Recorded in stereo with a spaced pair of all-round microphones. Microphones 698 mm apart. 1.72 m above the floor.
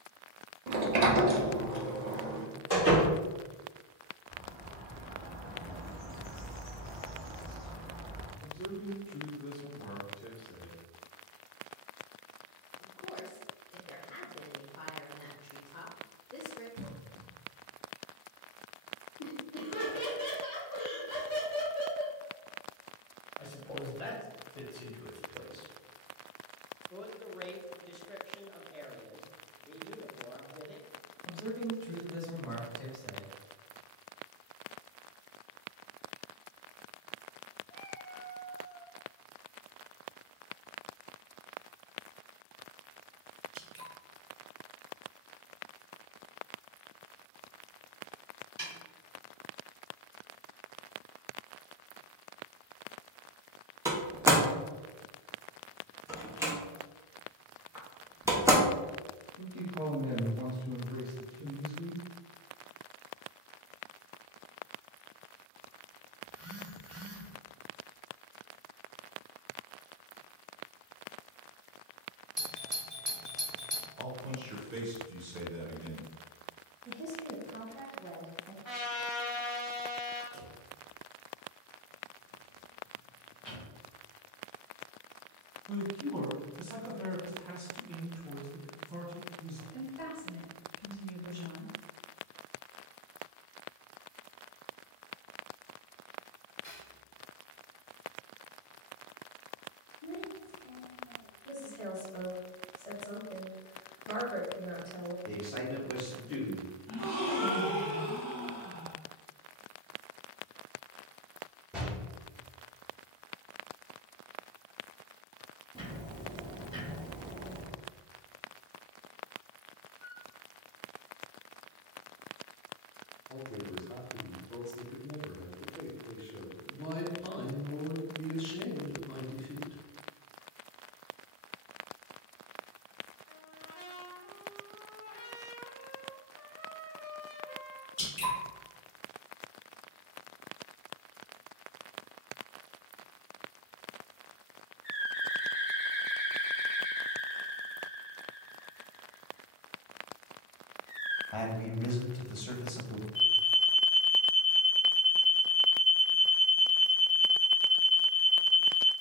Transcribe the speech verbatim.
Observing through this remark, Tiff said, "Of course, if there had been any fire in that treetop, this ring..." I suppose that fits into its place. Would the rate description of areas be uniform with it? Observing the truth of this remark, Tiff said, Calling them who wants to embrace the community. I'll punch your face if you say that again. The history of compact web and when a cure, the psychotherapist has to aim towards the cathartic result. And fascinating, continued Rajan. Missus Hale spoke, said something. Margaret could not tell. The excitement was subdued. Cultivators happy because they could never have the faith they showed. Why, I would be ashamed of my defeat. Had we risen to the surface of the world,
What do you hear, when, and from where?
0.7 s a sliding door: 70° right (ahead or behind), 0.7 m
2.7 s a door slam: 35° left (ahead or behind), 1.9 m
4.3 s a bird: 40° left (ahead or behind), 1.8 m
8.4 s a man speaking: 20° left (ahead or behind), 1.5 m
12.8 s a woman speaking: 70° left (ahead or behind), 0.7 m
16.8 s a cough: 85° right, 0.8 m
19.2 s laughter: 60° left (ahead or behind), 1.5 m
23.4 s a man speaking: 65° left (ahead or behind), 1.1 m
26.9 s a man speaking: centre (ahead or behind), 0.6 m
31.2 s a man speaking: 55° left (ahead or behind), 1.4 m
37.7 s a cat meowing: 30° left (ahead or behind), 1.9 m
43.5 s dripping: 20° right (ahead or behind), 0.6 m
48.6 s a snare drum: 20° left (ahead or behind), 1.7 m
53.9 s a door slam: 5° right (ahead or behind), 0.6 m
59.4 s a man speaking: 45° left (ahead or behind), 1.6 m
66.2 s a phone buzzing: 25° right (ahead or behind), 0.5 m
72.4 s a doorbell: centre (ahead or behind), 1.0 m
74.0 s a man speaking: 75° right (ahead or behind), 1.2 m
76.8 s a woman speaking: 10° right (ahead or behind), 1.3 m
78.7 s a trumpet: 40° left (ahead or behind), 1.1 m
80.3 s a drawer: centre (ahead or behind), 1.4 m
85.7 s a man speaking: centre (ahead or behind), 1.5 m
89.7 s a woman speaking: 55° left (ahead or behind), 1.5 m
96.6 s cutlery clinking: 25° left (ahead or behind), 1.3 m
100.0 s a child speaking: 15° left (ahead or behind), 1.5 m
101.5 s a woman speaking: 50° left (ahead or behind), 1.5 m
105.2 s a man speaking: 20° left (ahead or behind), 1.5 m
106.9 s a gasp: 40° left (ahead or behind), 1.1 m
111.7 s a door slam: centre (ahead or behind), 0.8 m
115.8 s ticking: 5° right (ahead or behind), 0.6 m
120.0 s a flute: 75° left (ahead or behind), 0.6 m
123.3 s a man speaking: 5° left (ahead or behind), 1.1 m
126.7 s a woman speaking: 20° left (ahead or behind), 1.0 m
133.3 s a trumpet: 20° left (ahead or behind), 1.0 m
138.0 s dripping: 40° left (ahead or behind), 1.9 m
144.8 s a bird: 50° left (ahead or behind), 1.9 m
151.3 s a man speaking: 45° left (ahead or behind), 0.7 m
153.2 s an alarm: 35° left (ahead or behind), 1.8 m